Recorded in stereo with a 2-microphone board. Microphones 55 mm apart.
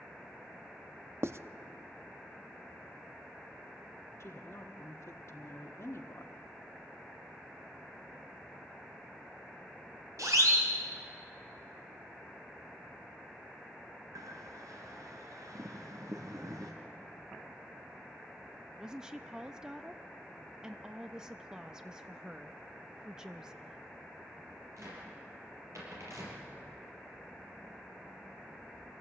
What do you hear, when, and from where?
1.2 s writing: 55° right (ahead or behind), 0.6 m
4.2 s a woman speaking: 55° left (ahead or behind), 1.5 m
10.2 s a siren: 75° right (ahead or behind), 4 m
14.2 s a bird: 75° right (ahead or behind), 3 m
18.8 s a woman speaking: 15° right (ahead or behind), 0.6 m
24.8 s a cupboard door: 65° right (ahead or behind), 6.5 m